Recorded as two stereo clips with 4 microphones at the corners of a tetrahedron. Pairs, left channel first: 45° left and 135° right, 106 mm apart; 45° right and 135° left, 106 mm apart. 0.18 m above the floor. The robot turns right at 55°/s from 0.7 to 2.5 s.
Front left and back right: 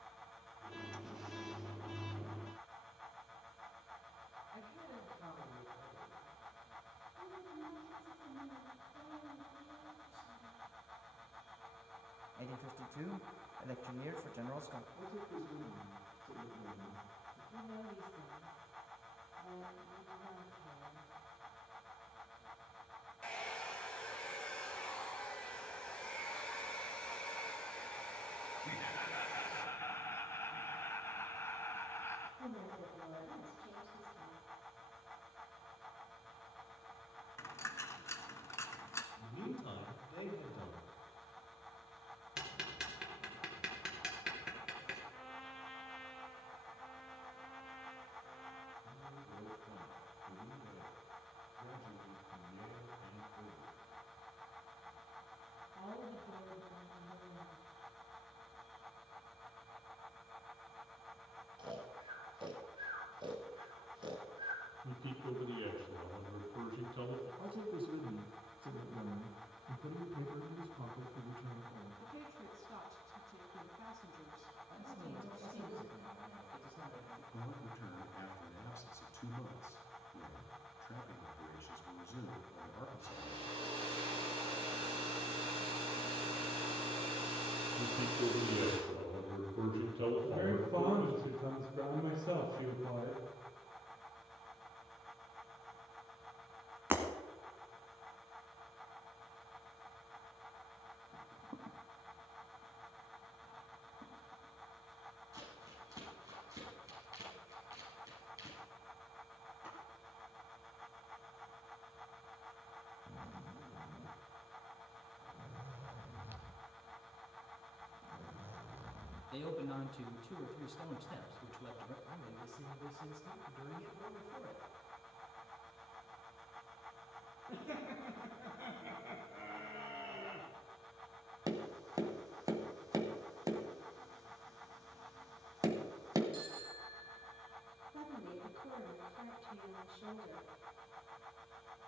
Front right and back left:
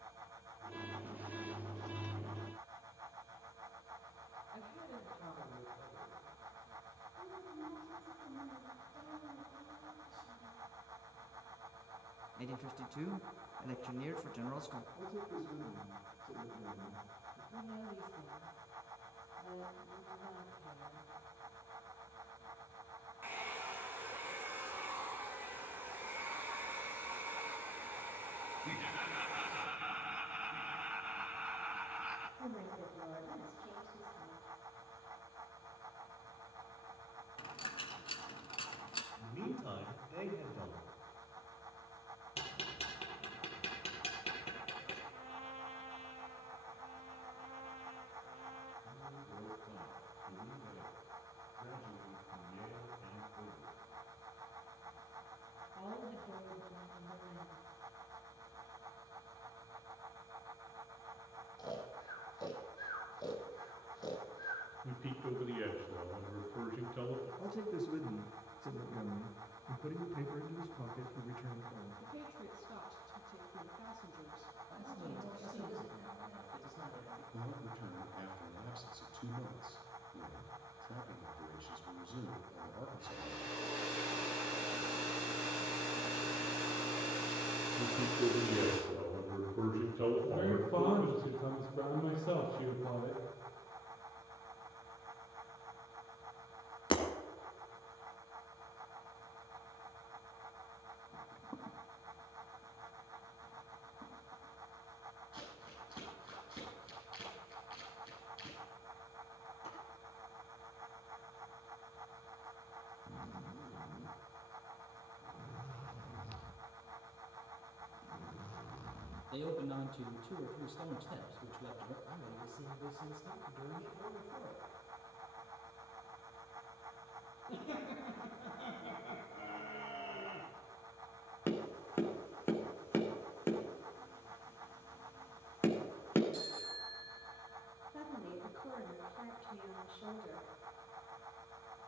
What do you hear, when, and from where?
4.5 s a man speaking: 90° right, 4.5 m
7.2 s a woman speaking: 135° right, 5.5 m
12.4 s a man speaking: 150° right, 1.0 m
14.9 s a man speaking: 175° right, 7 m
17.5 s a woman speaking: 85° right, 7.5 m
23.2 s a hair dryer: 110° left, 1.7 m
28.6 s laughter: 75° left, 1.2 m
32.4 s a woman speaking: 150° right, 4.5 m
37.4 s a dropped coin: 20° right, 1.0 m
39.2 s a man speaking: 70° left, 3.5 m
42.4 s ticking: 50° right, 3 m
45.1 s a trumpet: 130° left, 1.4 m
48.8 s a man speaking: 110° right, 8 m
55.8 s a woman speaking: 140° right, 3 m
61.6 s snoring: 95° right, 1.8 m
64.8 s a man speaking: 155° right, 2.5 m
67.4 s a man speaking: 140° right, 2.5 m
72.0 s a woman speaking: 175° left, 2.5 m
74.7 s a man speaking: 170° right, 6 m
77.3 s a man speaking: 105° left, 3 m
83.0 s a hair dryer: 150° right, 8.5 m
87.8 s a man speaking: 165° right, 5 m
90.2 s a man speaking: 90° right, 4 m
96.9 s breaking glass: 70° right, 1.4 m
101.1 s footsteps: 115° right, 1.2 m; by 104.5 s 170° right, 2.5 m
105.3 s crumpling: 170° left, 6.5 m
109.6 s a splash: 60° right, 3.5 m
113.1 s a zipper: 100° right, 0.9 m
119.3 s a man speaking: 135° left, 2.5 m
122.0 s a man speaking: 160° left, 3 m
127.5 s laughter: 70° right, 5 m
131.5 s tapping: 100° right, 1.4 m
136.3 s a bicycle bell: 100° right, 8 m
137.9 s a woman speaking: 150° right, 3.5 m